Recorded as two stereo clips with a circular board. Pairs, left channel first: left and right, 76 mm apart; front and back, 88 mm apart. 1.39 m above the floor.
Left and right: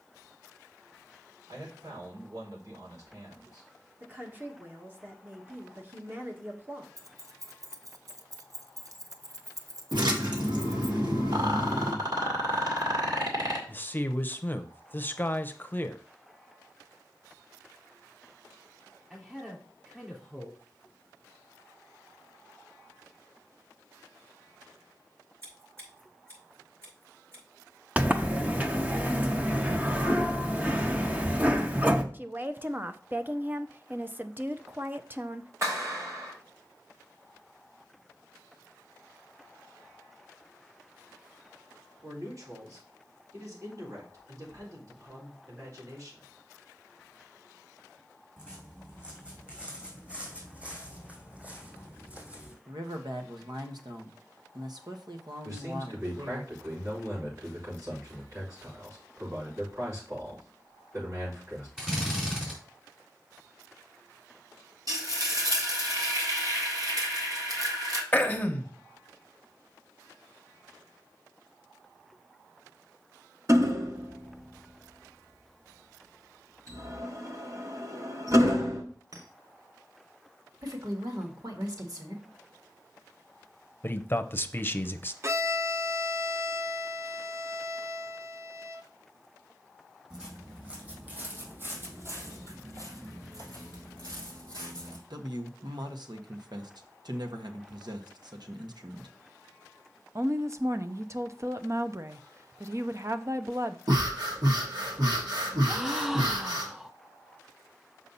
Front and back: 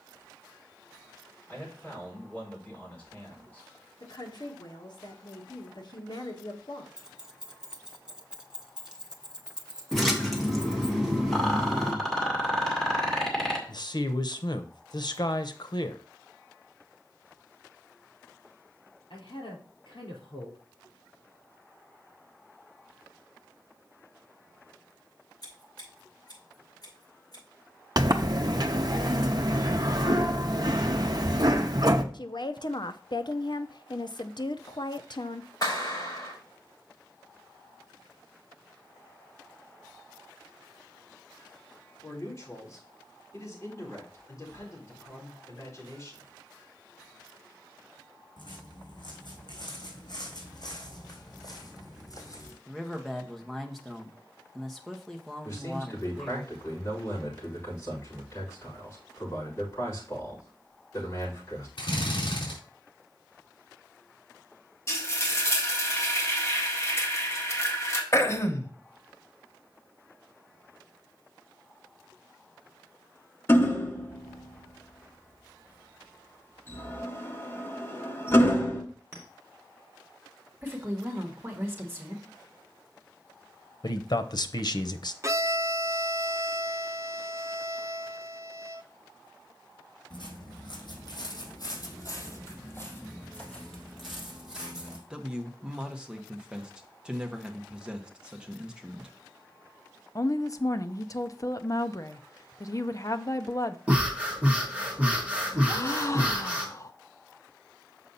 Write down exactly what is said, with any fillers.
I had found one of the honest hands. The country Wales that may be, but humanity applaud. The sea was smooth, the skies clear. I had a kind of hope. She waved him off, begging him in a subdued, quiet tone. For neutrals, it is indirect and dependent upon imagination. The riverbed was limestone, and the swiftly flowing water... There seems to be practically no limit to the consumption of textiles, provided their price falls. The demand for dress. Perfectly well, quite rested, sir. But he thought the species ex- W modestly confessed to never having possessed such an instrument. Only this morning he told Philip Mowbray that he would have thy blood.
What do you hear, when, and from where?
1.5 s a man speaking: 70° right, 4 m
4.0 s a woman speaking: 30° right, 1.8 m
7.0 s keys jangling: 100° right, 0.8 m
9.9 s a splash: 90° right, 2 m
11.3 s a rattle: 85° right, 2 m
13.7 s a man speaking: 30° left, 0.8 m
19.1 s a man speaking: 10° right, 4.5 m
25.4 s scissors: 40° right, 5.5 m
28.0 s a sliding door: 155° right, 0.8 m
32.1 s a woman speaking: 25° right, 0.6 m
35.6 s a clap: 40° right, 5.5 m
42.0 s a man speaking: 55° right, 4 m
48.4 s footsteps: 15° right, 4 m; by 52.6 s 30° right, 2 m
52.7 s a man speaking: 90° right, 1.3 m
55.4 s a man speaking: 50° right, 6 m
61.8 s a drill: 10° right, 3.5 m
64.9 s frying: 55° right, 1.8 m
68.1 s throat clearing: 30° left, 1.0 m
73.5 s hammering: 60° right, 1.4 m
79.1 s a clink: 115° right, 3 m
80.6 s a woman speaking: 120° right, 1.8 m
83.8 s a man speaking: 30° left, 0.8 m
85.2 s a violin: 135° right, 0.5 m
90.1 s footsteps: 10° right, 4 m; by 95.0 s 105° right, 3.5 m
95.1 s a man speaking: 100° right, 1.1 m
100.2 s a woman speaking: 45° right, 0.7 m
103.9 s breathing: 105° right, 1.7 m
105.7 s a gasp: 10° right, 0.5 m